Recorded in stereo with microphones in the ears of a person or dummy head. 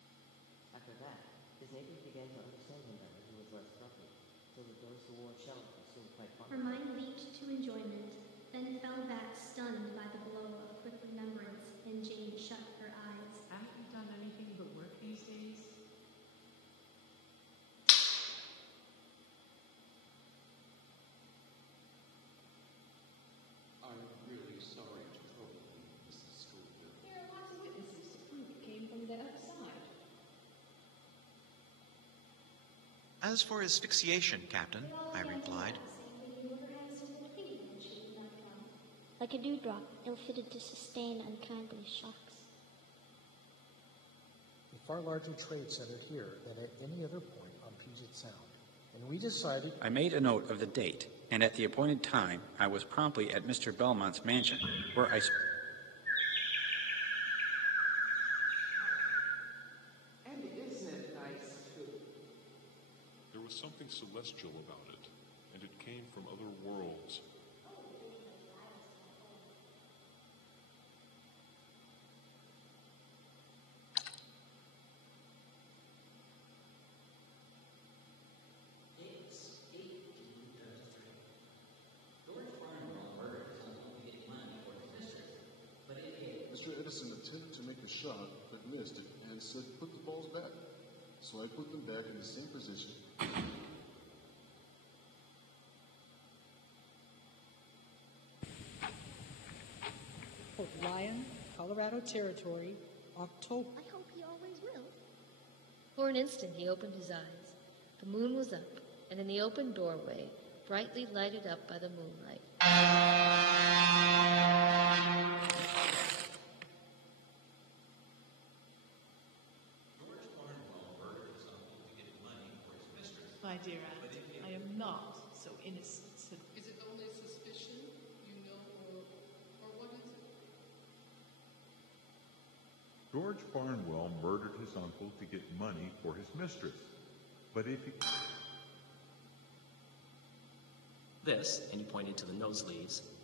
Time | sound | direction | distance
0.7 | a man speaking | 30° left (ahead or behind) | 1.7 m
6.5 | a woman speaking | 65° right (ahead or behind) | 3 m
13.5 | a woman speaking | 65° left (ahead or behind) | 1.9 m
17.9 | a clap | 75° left (ahead or behind) | 2 m
23.8 | a woman speaking | 25° right (ahead or behind) | 3.5 m
27.0 | a woman speaking | 35° left (ahead or behind) | 2.5 m
33.2 | a man speaking | 70° right (ahead or behind) | 0.7 m
34.8 | a woman speaking | 35° left (ahead or behind) | 5.5 m
39.2 | a woman speaking | 30° right (ahead or behind) | 0.8 m
44.7 | a man speaking | 20° left (ahead or behind) | 1.2 m
49.8 | a man speaking | 40° right (ahead or behind) | 0.6 m
54.3 | a bird | 5° left (ahead or behind) | 5 m
60.2 | a woman speaking | 5° right (ahead or behind) | 4 m
63.3 | a man speaking | 50° left (ahead or behind) | 1.2 m
67.6 | a woman speaking | 10° left (ahead or behind) | 9 m
74.0 | a splash | 65° left (ahead or behind) | 0.6 m
79.0 | a woman speaking | 55° left (ahead or behind) | 6 m
82.3 | a man speaking | 75° right (ahead or behind) | 5.5 m
86.5 | a man speaking | 20° left (ahead or behind) | 1.9 m
93.2 | a thud | 35° right (ahead or behind) | 1.7 m
98.4 | ticking | 45° left (ahead or behind) | 0.5 m
100.6 | a woman speaking | 30° left (ahead or behind) | 0.8 m
103.8 | a woman speaking | 50° right (ahead or behind) | 0.8 m
106.0 | a woman speaking | 30° right (ahead or behind) | 0.8 m
112.6 | a car horn | 80° right | 5.5 m
115.4 | tearing paper | 45° right (ahead or behind) | 0.8 m
120.0 | a man speaking | 80° right | 7.5 m
123.4 | a woman speaking | 40° right (ahead or behind) | 1.8 m
126.5 | a woman speaking | 60° left (ahead or behind) | 3 m
133.1 | a man speaking | 50° left (ahead or behind) | 0.8 m
138.0 | a guitar | 45° right (ahead or behind) | 8.5 m
141.2 | a man speaking | 85° left | 1.4 m